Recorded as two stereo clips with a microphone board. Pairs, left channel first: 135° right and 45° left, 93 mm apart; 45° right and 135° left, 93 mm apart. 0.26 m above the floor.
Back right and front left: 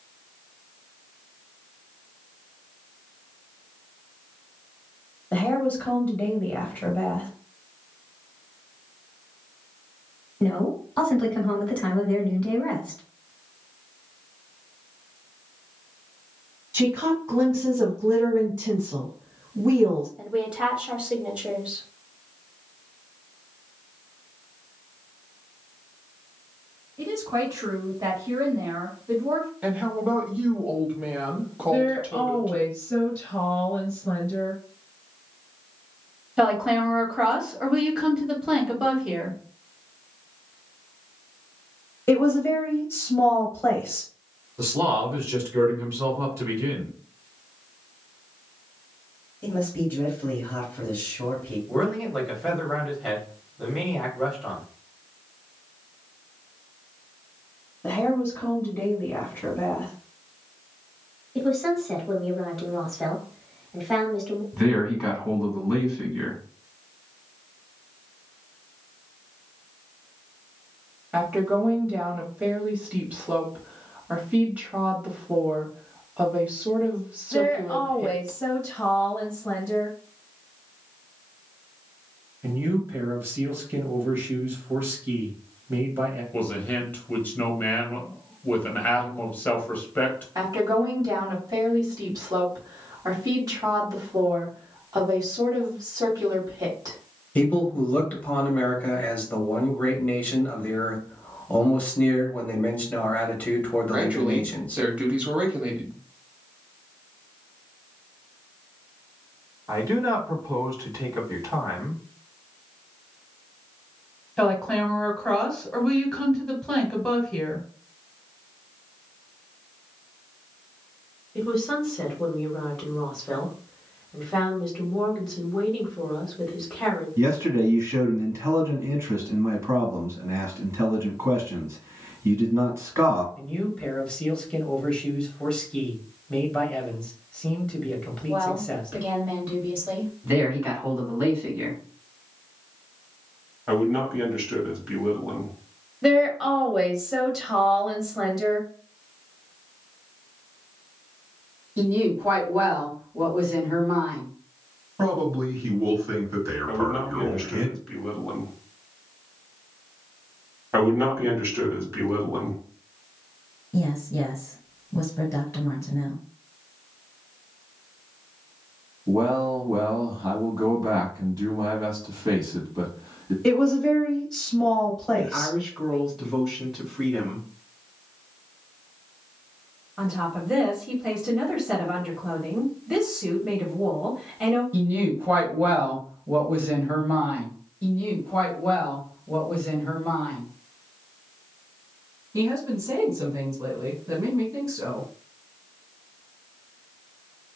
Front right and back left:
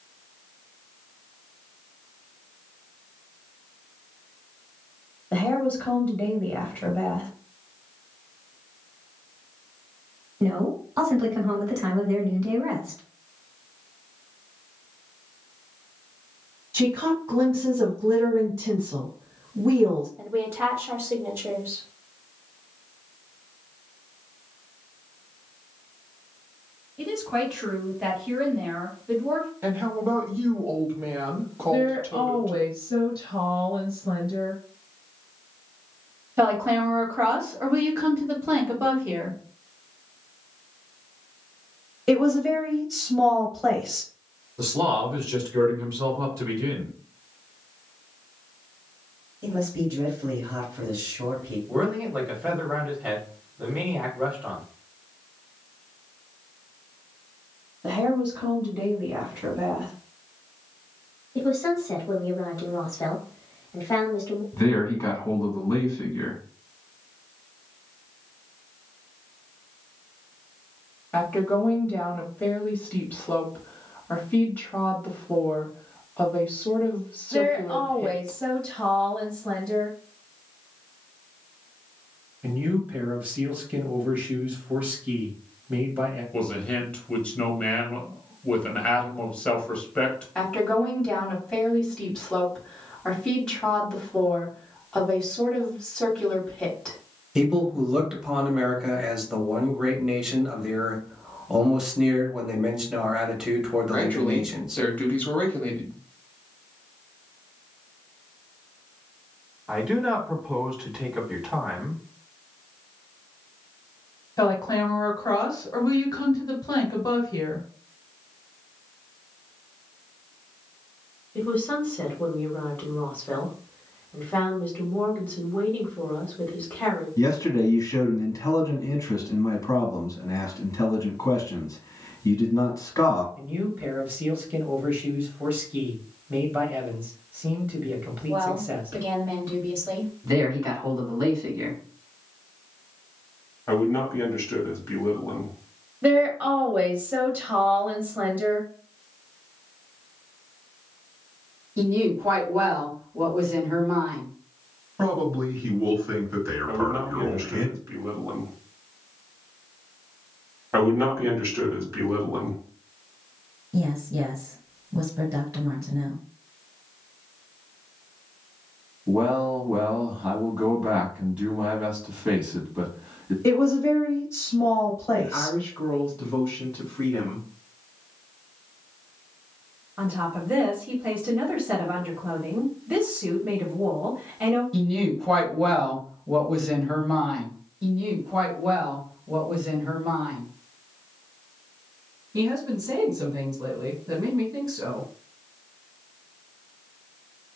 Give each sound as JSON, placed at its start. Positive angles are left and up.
{"t": 5.3, "sound": "a woman speaking", "azimuth_deg": -90, "distance_m": 1.0}
{"t": 10.4, "sound": "a woman speaking", "azimuth_deg": 160, "distance_m": 1.4}
{"t": 16.7, "sound": "a woman speaking", "azimuth_deg": 90, "distance_m": 2.0}
{"t": 20.2, "sound": "a woman speaking", "azimuth_deg": 110, "distance_m": 1.2}
{"t": 27.0, "sound": "a woman speaking", "azimuth_deg": 50, "distance_m": 2.0}
{"t": 29.6, "sound": "a woman speaking", "azimuth_deg": 105, "distance_m": 1.0}
{"t": 31.7, "sound": "a woman speaking", "azimuth_deg": -65, "distance_m": 1.5}
{"t": 36.4, "sound": "a woman speaking", "azimuth_deg": 120, "distance_m": 1.3}
{"t": 42.1, "sound": "a woman speaking", "azimuth_deg": -140, "distance_m": 1.0}
{"t": 44.6, "sound": "a man speaking", "azimuth_deg": 90, "distance_m": 1.7}
{"t": 49.4, "sound": "a man speaking", "azimuth_deg": 175, "distance_m": 1.2}
{"t": 51.7, "sound": "a man speaking", "azimuth_deg": 125, "distance_m": 1.4}
{"t": 57.8, "sound": "a woman speaking", "azimuth_deg": -170, "distance_m": 1.5}
{"t": 61.4, "sound": "a woman speaking", "azimuth_deg": -45, "distance_m": 1.3}
{"t": 64.5, "sound": "a man speaking", "azimuth_deg": -30, "distance_m": 1.7}
{"t": 71.1, "sound": "a woman speaking", "azimuth_deg": -5, "distance_m": 0.9}
{"t": 77.3, "sound": "a woman speaking", "azimuth_deg": -110, "distance_m": 1.4}
{"t": 82.4, "sound": "a man speaking", "azimuth_deg": 80, "distance_m": 1.2}
{"t": 86.3, "sound": "a man speaking", "azimuth_deg": -100, "distance_m": 1.0}
{"t": 90.3, "sound": "a woman speaking", "azimuth_deg": 35, "distance_m": 1.7}
{"t": 97.3, "sound": "a man speaking", "azimuth_deg": -155, "distance_m": 1.0}
{"t": 103.9, "sound": "a man speaking", "azimuth_deg": -5, "distance_m": 0.9}
{"t": 109.7, "sound": "a man speaking", "azimuth_deg": 60, "distance_m": 1.9}
{"t": 114.4, "sound": "a woman speaking", "azimuth_deg": -55, "distance_m": 1.3}
{"t": 121.3, "sound": "a woman speaking", "azimuth_deg": -60, "distance_m": 1.1}
{"t": 127.2, "sound": "a man speaking", "azimuth_deg": -5, "distance_m": 1.5}
{"t": 133.4, "sound": "a man speaking", "azimuth_deg": 160, "distance_m": 0.9}
{"t": 138.3, "sound": "a woman speaking", "azimuth_deg": 105, "distance_m": 1.9}
{"t": 140.2, "sound": "a man speaking", "azimuth_deg": 100, "distance_m": 1.4}
{"t": 143.7, "sound": "a man speaking", "azimuth_deg": -25, "distance_m": 1.4}
{"t": 146.0, "sound": "a woman speaking", "azimuth_deg": 125, "distance_m": 0.9}
{"t": 151.8, "sound": "a woman speaking", "azimuth_deg": 95, "distance_m": 1.8}
{"t": 155.0, "sound": "a man speaking", "azimuth_deg": 85, "distance_m": 2.0}
{"t": 156.7, "sound": "a man speaking", "azimuth_deg": 140, "distance_m": 1.1}
{"t": 160.7, "sound": "a man speaking", "azimuth_deg": 90, "distance_m": 1.7}
{"t": 163.7, "sound": "a woman speaking", "azimuth_deg": 180, "distance_m": 1.8}
{"t": 169.1, "sound": "a man speaking", "azimuth_deg": 65, "distance_m": 1.9}
{"t": 173.4, "sound": "a woman speaking", "azimuth_deg": -55, "distance_m": 1.5}
{"t": 175.2, "sound": "a woman speaking", "azimuth_deg": -50, "distance_m": 1.2}
{"t": 180.0, "sound": "a woman speaking", "azimuth_deg": 110, "distance_m": 1.3}
{"t": 184.7, "sound": "a woman speaking", "azimuth_deg": 45, "distance_m": 1.0}
{"t": 187.8, "sound": "a woman speaking", "azimuth_deg": -175, "distance_m": 1.3}
{"t": 192.3, "sound": "a woman speaking", "azimuth_deg": 95, "distance_m": 1.9}